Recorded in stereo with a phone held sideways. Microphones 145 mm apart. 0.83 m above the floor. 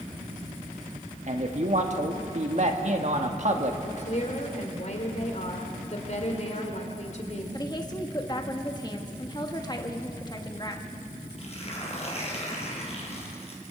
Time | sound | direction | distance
1.3 | a man speaking | 55° right (ahead or behind) | 1.5 m
3.8 | a woman speaking | 55° left (ahead or behind) | 3 m
7.5 | a woman speaking | 30° left (ahead or behind) | 1.1 m
11.4 | tearing paper | 45° left (ahead or behind) | 4 m